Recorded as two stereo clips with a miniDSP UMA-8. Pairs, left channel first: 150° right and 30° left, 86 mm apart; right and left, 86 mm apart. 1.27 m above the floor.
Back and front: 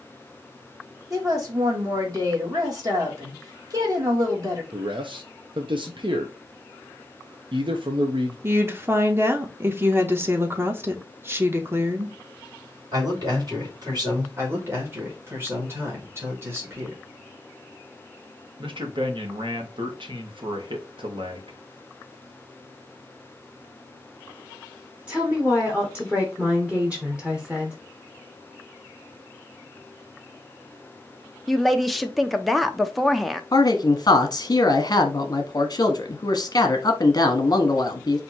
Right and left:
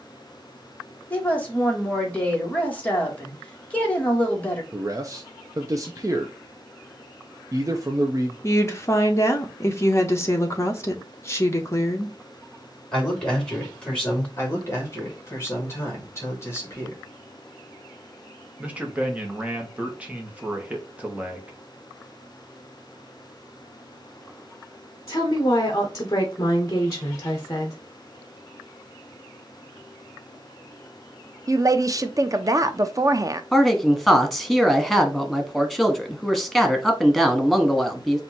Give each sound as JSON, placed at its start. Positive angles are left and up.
{"t": 1.1, "sound": "a woman speaking", "azimuth_deg": -15, "distance_m": 1.9}
{"t": 4.7, "sound": "a man speaking", "azimuth_deg": 40, "distance_m": 0.6}
{"t": 8.4, "sound": "a woman speaking", "azimuth_deg": -35, "distance_m": 0.9}
{"t": 12.9, "sound": "a man speaking", "azimuth_deg": -10, "distance_m": 2.5}
{"t": 14.4, "sound": "a man speaking", "azimuth_deg": -30, "distance_m": 1.9}
{"t": 18.6, "sound": "a man speaking", "azimuth_deg": 15, "distance_m": 1.2}
{"t": 25.1, "sound": "a woman speaking", "azimuth_deg": -45, "distance_m": 1.0}
{"t": 31.5, "sound": "a woman speaking", "azimuth_deg": 120, "distance_m": 0.6}
{"t": 33.5, "sound": "a man speaking", "azimuth_deg": 180, "distance_m": 1.0}